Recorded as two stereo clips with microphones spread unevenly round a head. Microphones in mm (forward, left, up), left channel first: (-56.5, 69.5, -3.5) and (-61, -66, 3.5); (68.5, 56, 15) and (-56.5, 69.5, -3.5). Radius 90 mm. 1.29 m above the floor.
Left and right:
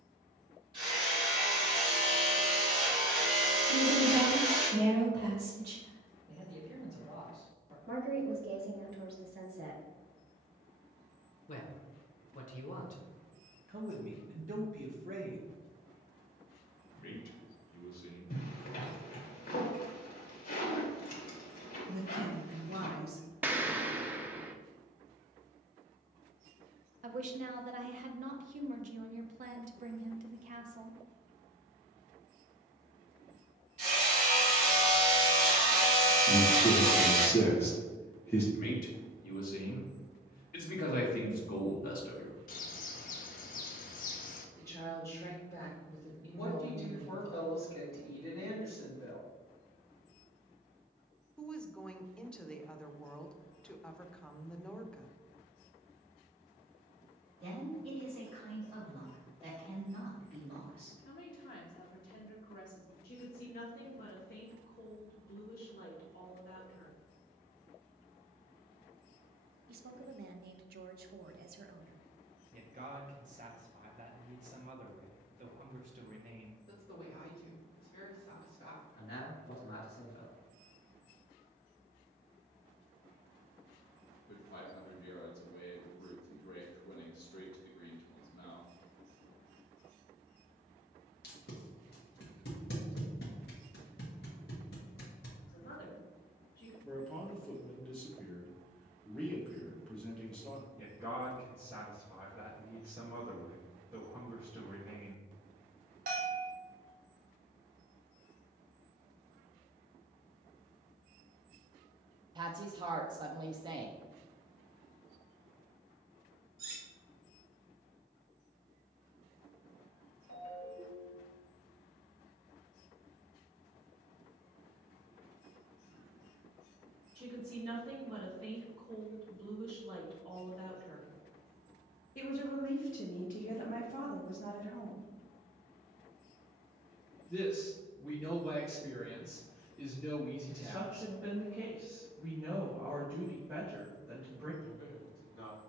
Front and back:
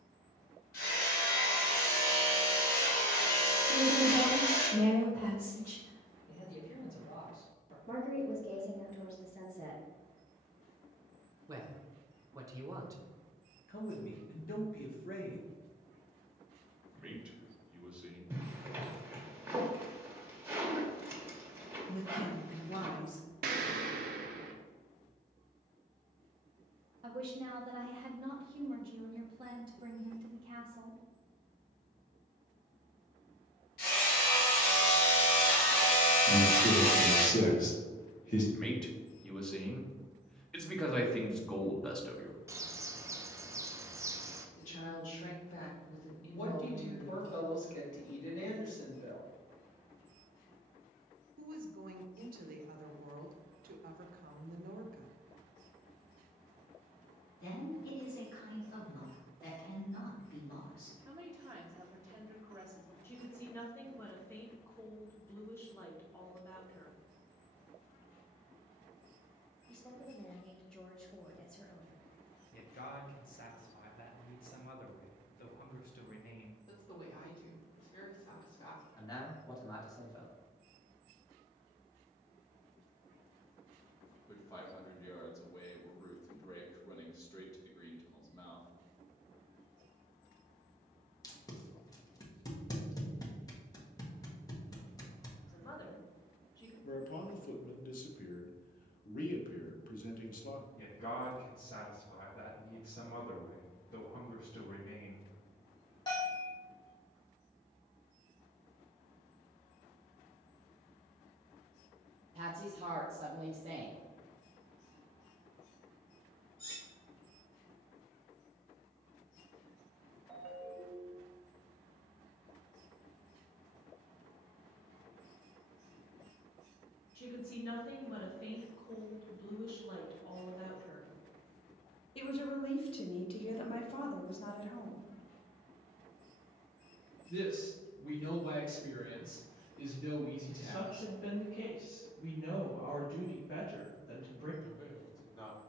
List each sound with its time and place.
0.7 s hammering: 25° right, 1.2 m
3.7 s a woman speaking: 60° right, 1.2 m
6.3 s a man speaking: 25° right, 1.8 m
7.9 s a woman speaking: 60° right, 1.5 m
11.5 s a man speaking: 115° left, 1.0 m
13.7 s a man speaking: 40° right, 1.0 m
16.9 s a man speaking: 95° left, 1.2 m
18.3 s a zipper: 105° left, 1.3 m
21.9 s a woman speaking: 55° right, 0.8 m
23.4 s an explosion: 170° right, 0.6 m
27.0 s a woman speaking: 120° right, 0.5 m
33.8 s hammering: 35° right, 1.0 m
36.3 s a man speaking: 10° left, 1.4 m
38.5 s a man speaking: 80° left, 1.2 m
42.5 s a bird: 105° left, 0.6 m
44.6 s a woman speaking: 15° left, 2 m
46.3 s a woman speaking: 15° left, 1.9 m
51.4 s a woman speaking: 170° left, 0.7 m
57.4 s a woman speaking: 30° right, 2 m
61.0 s a woman speaking: 110° left, 0.9 m
63.0 s a woman speaking: 65° left, 0.9 m
69.7 s a woman speaking: 95° right, 0.6 m
72.5 s a man speaking: 40° right, 0.7 m
76.7 s a woman speaking: 35° left, 1.9 m
79.0 s a man speaking: 55° left, 1.7 m
84.3 s a man speaking: 55° left, 1.0 m
91.2 s tape being pulled: 55° left, 1.1 m
95.5 s a woman speaking: 55° left, 1.3 m
96.8 s a man speaking: straight ahead, 0.8 m
100.8 s a man speaking: 15° right, 2 m
106.1 s a bell: 75° right, 0.8 m
112.3 s a woman speaking: 150° right, 0.5 m
116.6 s cutlery clinking: 65° right, 1.6 m
120.3 s a ringtone: 75° left, 1.6 m
127.2 s a woman speaking: 25° right, 1.9 m
132.2 s a woman speaking: 35° left, 1.1 m
137.3 s a man speaking: straight ahead, 1.6 m
140.5 s a woman speaking: 10° right, 1.8 m
144.6 s a man speaking: 55° left, 1.3 m